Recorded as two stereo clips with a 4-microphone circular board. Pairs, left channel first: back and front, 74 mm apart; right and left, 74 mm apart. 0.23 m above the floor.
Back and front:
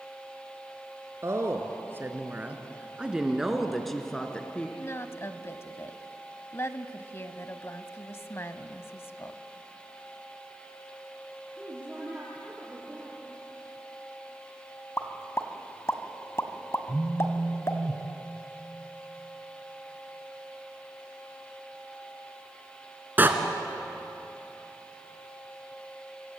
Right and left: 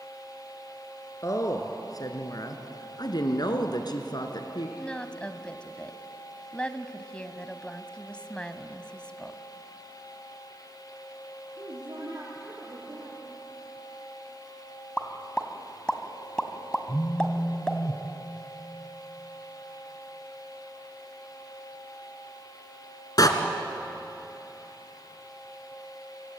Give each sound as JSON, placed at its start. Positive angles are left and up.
{"t": 1.2, "sound": "a woman speaking", "azimuth_deg": -50, "distance_m": 3.0}
{"t": 4.8, "sound": "a woman speaking", "azimuth_deg": -155, "distance_m": 1.2}
{"t": 11.6, "sound": "a woman speaking", "azimuth_deg": 70, "distance_m": 6.5}
{"t": 15.0, "sound": "a pop", "azimuth_deg": -160, "distance_m": 2.0}
{"t": 16.9, "sound": "a phone buzzing", "azimuth_deg": -35, "distance_m": 1.3}
{"t": 23.2, "sound": "a door slam", "azimuth_deg": -60, "distance_m": 2.0}